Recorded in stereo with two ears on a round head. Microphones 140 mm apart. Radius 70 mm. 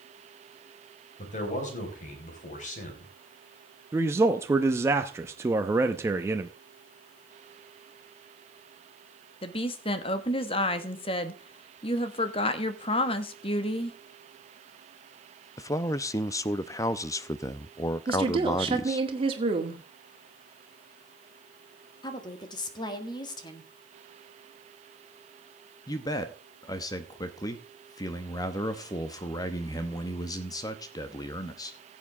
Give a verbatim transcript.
But there was no pain before sin. The results were disastrous to our hereditary enemy. The beast then opened his eyes and said, "You have forgot your promise, Beauty." The flowers seem sort of houses for them, or Mister outer Dill bodies. Shut me into his room. Probably the display amused him. You bet, I said quickly, feeling rather a fool for ragging him when he was in such deadly earnest.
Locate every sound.
1.2 s a man speaking: 50° left (ahead or behind), 4.5 m
3.9 s a man speaking: 20° right (ahead or behind), 0.8 m
9.4 s a woman speaking: 35° left (ahead or behind), 1.1 m
15.6 s a man speaking: 20° left (ahead or behind), 0.5 m
18.1 s a woman speaking: 35° right (ahead or behind), 2 m
22.0 s a woman speaking: 30° left (ahead or behind), 1.6 m
25.9 s a man speaking: 25° left (ahead or behind), 1.0 m